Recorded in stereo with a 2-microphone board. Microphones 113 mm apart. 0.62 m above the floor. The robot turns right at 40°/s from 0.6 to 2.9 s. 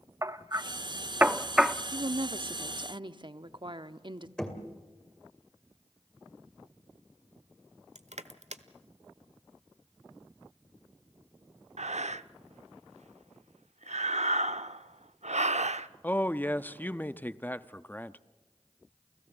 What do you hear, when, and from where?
0.2 s hammering: 30° right (ahead or behind), 0.6 m; by 1.8 s centre (ahead or behind), 0.6 m
1.9 s a woman speaking: 100° right, 0.9 m; by 4.3 s 60° right, 0.9 m
4.4 s knocking: 5° left (ahead or behind), 2.5 m
8.0 s crushing: 80° right, 1.0 m
11.8 s breathing: 85° right, 0.6 m
16.0 s a man speaking: 15° left (ahead or behind), 0.6 m